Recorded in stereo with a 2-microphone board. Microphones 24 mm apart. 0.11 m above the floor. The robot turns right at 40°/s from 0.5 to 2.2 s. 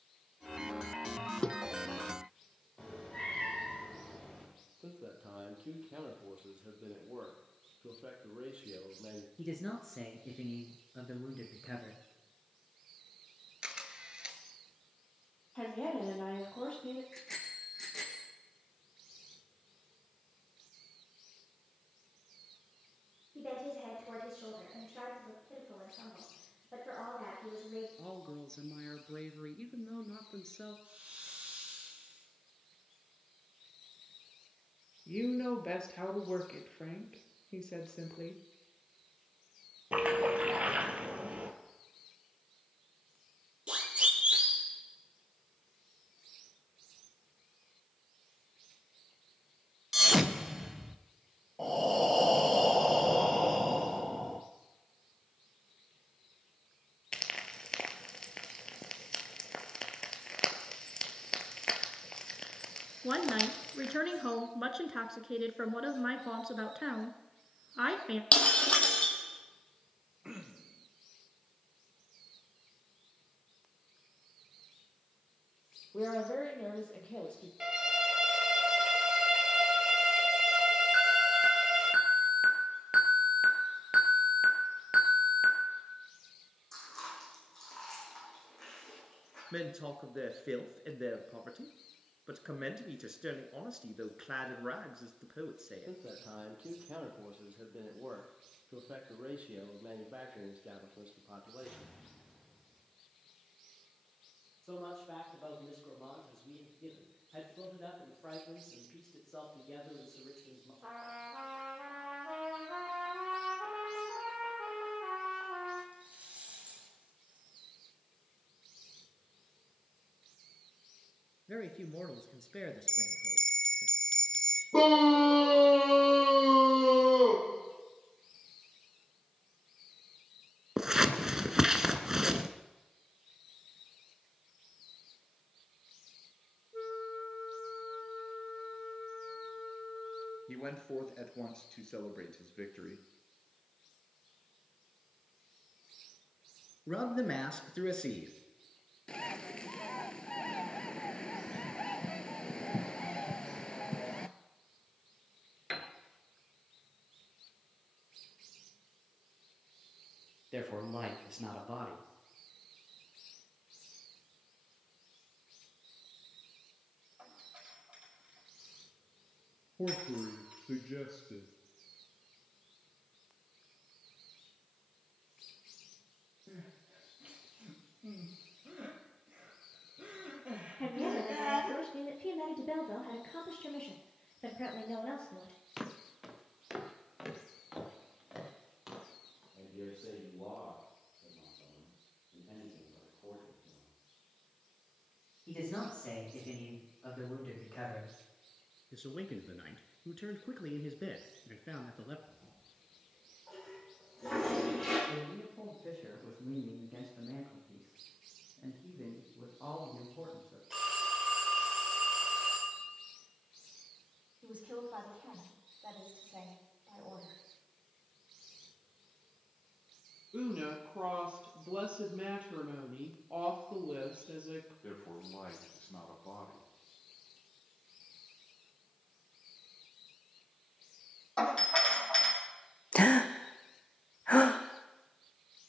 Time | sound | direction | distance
1.4 | a splash | 35° left (ahead or behind) | 0.7 m
2.8 | a cat meowing | 30° left (ahead or behind) | 6 m
4.8 | a man speaking | 40° right (ahead or behind) | 3 m
9.4 | a man speaking | 10° left (ahead or behind) | 1.7 m
13.6 | a camera shutter | 35° right (ahead or behind) | 1.2 m
15.6 | a woman speaking | 45° left (ahead or behind) | 4 m
17.1 | a bicycle bell | 15° left (ahead or behind) | 5 m
23.4 | a woman speaking | 5° left (ahead or behind) | 6.5 m
28.0 | a woman speaking | 25° left (ahead or behind) | 1.5 m
30.8 | a hiss | 65° right (ahead or behind) | 3.5 m
35.1 | a woman speaking | 30° left (ahead or behind) | 1.8 m
39.9 | a splash | 60° right (ahead or behind) | 1.7 m
43.7 | a siren | 50° right (ahead or behind) | 4 m
49.9 | a thud | 10° right (ahead or behind) | 1.5 m
51.6 | breathing | centre (ahead or behind) | 1.7 m
57.1 | frying | 30° left (ahead or behind) | 1.0 m
63.0 | a woman speaking | 20° right (ahead or behind) | 1.2 m
68.3 | breaking glass | 50° left (ahead or behind) | 2 m
70.2 | throat clearing | 30° right (ahead or behind) | 1.9 m
75.9 | a woman speaking | 50° left (ahead or behind) | 3 m
77.6 | a violin | 25° right (ahead or behind) | 1.2 m
80.9 | an alarm | 55° right (ahead or behind) | 2.5 m
86.7 | chewing | 20° left (ahead or behind) | 6 m
89.5 | a man speaking | 20° right (ahead or behind) | 1.5 m
95.9 | a man speaking | 65° right (ahead or behind) | 3 m
101.6 | an explosion | 25° left (ahead or behind) | 7.5 m
104.6 | a man speaking | 20° left (ahead or behind) | 6.5 m
110.8 | a trumpet | 25° right (ahead or behind) | 3 m
115.9 | a rattle | 75° right (ahead or behind) | 5 m
121.5 | a man speaking | 25° left (ahead or behind) | 1.5 m
122.9 | a bell | 30° left (ahead or behind) | 0.5 m
124.7 | a scream | 25° left (ahead or behind) | 5 m
130.8 | scissors | 20° right (ahead or behind) | 0.9 m
136.7 | a flute | 40° left (ahead or behind) | 1.3 m
140.5 | a man speaking | 30° left (ahead or behind) | 1.6 m
146.9 | a man speaking | 35° left (ahead or behind) | 1.6 m
149.1 | a bird | 40° left (ahead or behind) | 0.5 m
155.7 | a piano | centre (ahead or behind) | 1.4 m
160.5 | a man speaking | 15° right (ahead or behind) | 2.5 m
167.2 | a doorbell | 50° right (ahead or behind) | 5.5 m
169.8 | a man speaking | 5° left (ahead or behind) | 1.7 m
176.5 | crying | 55° right (ahead or behind) | 3.5 m
180.8 | a woman speaking | 45° left (ahead or behind) | 2 m
185.8 | footsteps | centre (ahead or behind) | 1.3 m
189.5 | a man speaking | 40° left (ahead or behind) | 9 m
195.5 | a man speaking | 50° left (ahead or behind) | 9 m
198.9 | a man speaking | 15° left (ahead or behind) | 1.2 m
202.3 | a toilet flushing | 20° left (ahead or behind) | 7 m
205.1 | a man speaking | 10° left (ahead or behind) | 4.5 m
210.7 | a phone ringing | 10° right (ahead or behind) | 8 m
214.4 | a woman speaking | 65° right (ahead or behind) | 6.5 m
220.3 | a woman speaking | 60° right (ahead or behind) | 3 m
224.8 | a man speaking | 70° left (ahead or behind) | 4.5 m
231.4 | a doorbell | 35° left (ahead or behind) | 5 m
232.9 | a gasp | 60° left (ahead or behind) | 1.1 m